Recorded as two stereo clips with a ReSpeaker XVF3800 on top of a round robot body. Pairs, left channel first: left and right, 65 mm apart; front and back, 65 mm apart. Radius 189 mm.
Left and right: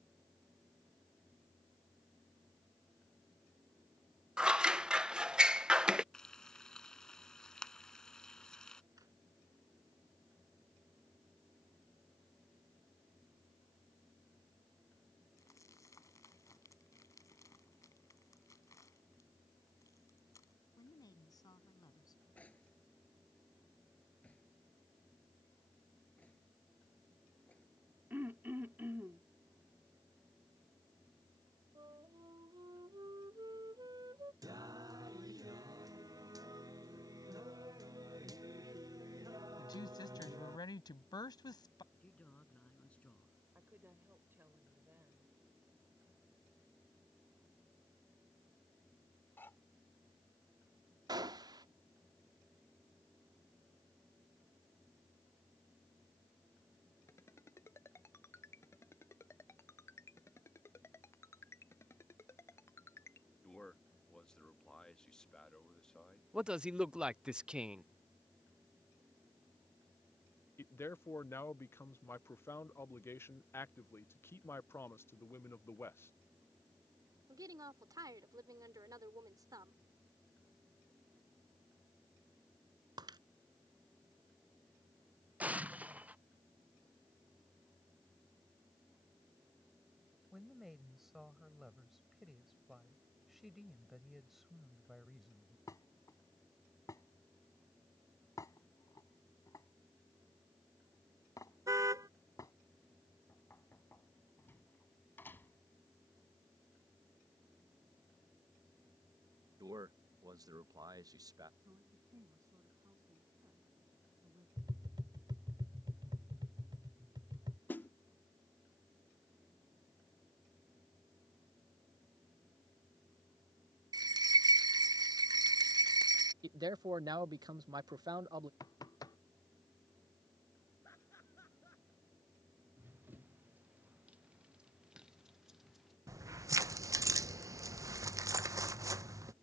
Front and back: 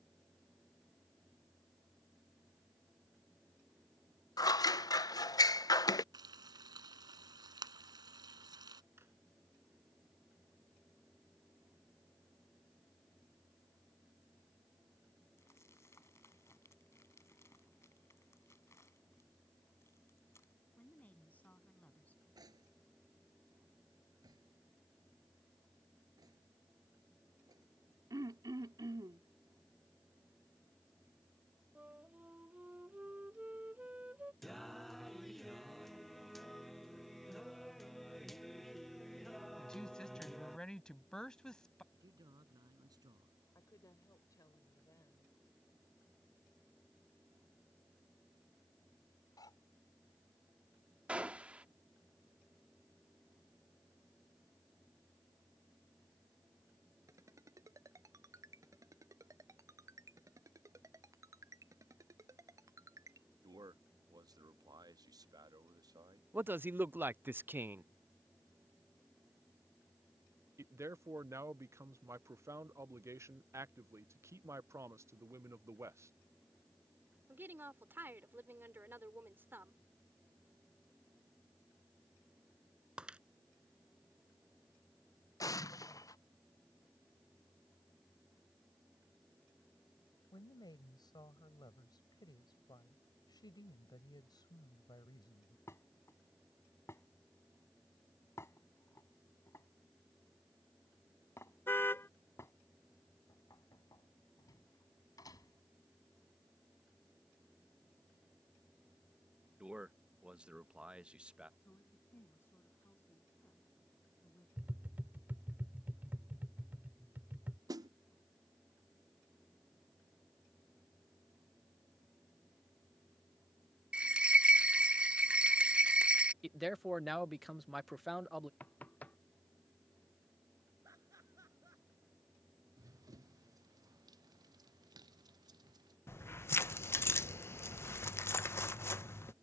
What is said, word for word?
When the maiden saw her lover's face, the two sisters were ready to burst with sp- Your dog lying on straw. I could not help telling her that. Sure, was the reply as she spat over the side. What does he look like, this Cain? It therefore now becomes my profound obligation actively to keep my promise to the women of the West. I'm getting awful tired of living under another woman's thumb. When the maiden saw her lover's piteous plight, she deemed that he had swooned by reason. Sure, was the reply as she spat. So it's a thing, a sort of household pet. It therefore now becomes my profound obligation.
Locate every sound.
4.4 s scissors: 15° right
6.1 s frying: 170° left
9.0 s a drawer: 130° right
15.4 s crumpling: 50° left
20.8 s a woman speaking: 70° left
22.4 s cutlery clinking: 160° left
28.1 s throat clearing: 155° right
31.8 s a flute: 110° right
34.4 s singing: 85° right
39.6 s a woman speaking: 80° left
41.9 s a man speaking: 160° left
43.5 s a woman speaking: 35° right
49.4 s cutlery clinking: 30° left
51.1 s a gunshot: 105° right
57.1 s a ringtone: 140° left
63.4 s a man speaking: 170° left
66.3 s a man speaking: 155° right
70.6 s a man speaking: 140° left
77.3 s a woman speaking: 120° right
83.0 s breaking glass: 105° right
85.4 s an explosion: 25° right
90.3 s a woman speaking: 5° right
95.7 s dishes clattering: 50° left
101.7 s a car horn: 55° right
103.3 s knocking: 30° left
109.6 s a man speaking: 105° right
111.6 s a woman speaking: 50° right
114.6 s tapping: 120° right
117.7 s a snare drum: 155° left
123.9 s a bell: 105° right
126.4 s a man speaking: 90° right
128.6 s knocking: 65° left
130.8 s laughter: 140° left
132.8 s running footsteps: 150° right; by 136.0 s straight behind
136.1 s keys jangling: 50° right